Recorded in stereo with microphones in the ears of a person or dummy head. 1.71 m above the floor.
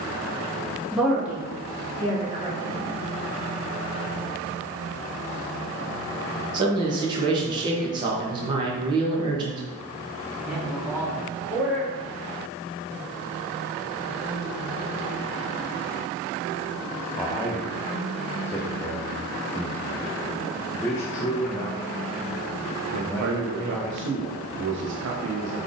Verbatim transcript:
Lorelei, hear the correctly. Suddenly the situation shaped itself in his mind, real and urgent. Can't move on. Order! I think uh, it's true enough. No matter if I see was as happy as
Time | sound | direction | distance
0.9 | a woman speaking | centre (ahead or behind) | 1.3 m
6.5 | a man speaking | 25° right (ahead or behind) | 1.3 m
10.4 | a man speaking | 15° right (ahead or behind) | 1.5 m
17.2 | a man speaking | 15° left (ahead or behind) | 0.6 m
22.9 | a man speaking | 65° right (ahead or behind) | 0.8 m